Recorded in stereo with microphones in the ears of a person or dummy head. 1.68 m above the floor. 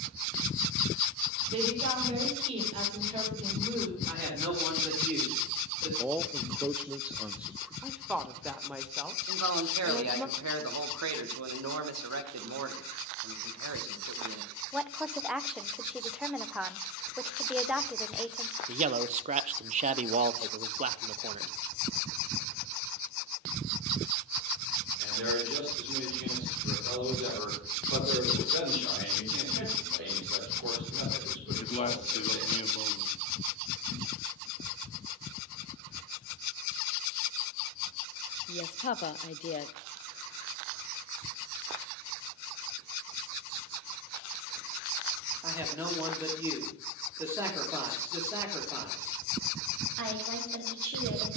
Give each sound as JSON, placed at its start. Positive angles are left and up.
{"t": 1.5, "sound": "a woman speaking", "side_deg": -30, "distance_m": 6.0}
{"t": 4.0, "sound": "a man speaking", "side_deg": -55, "distance_m": 7.5}
{"t": 6.0, "sound": "a man speaking", "side_deg": 0, "distance_m": 0.6}
{"t": 7.8, "sound": "a woman speaking", "side_deg": -5, "distance_m": 0.7}
{"t": 9.3, "sound": "a man speaking", "side_deg": -85, "distance_m": 1.8}
{"t": 14.7, "sound": "a woman speaking", "side_deg": -5, "distance_m": 0.7}
{"t": 18.7, "sound": "a man speaking", "side_deg": -35, "distance_m": 0.8}
{"t": 25.0, "sound": "a man speaking", "side_deg": -60, "distance_m": 7.5}
{"t": 31.6, "sound": "a man speaking", "side_deg": 35, "distance_m": 1.3}
{"t": 38.5, "sound": "a woman speaking", "side_deg": 35, "distance_m": 0.6}
{"t": 45.4, "sound": "a man speaking", "side_deg": -10, "distance_m": 3.5}
{"t": 50.0, "sound": "a woman speaking", "side_deg": -50, "distance_m": 5.0}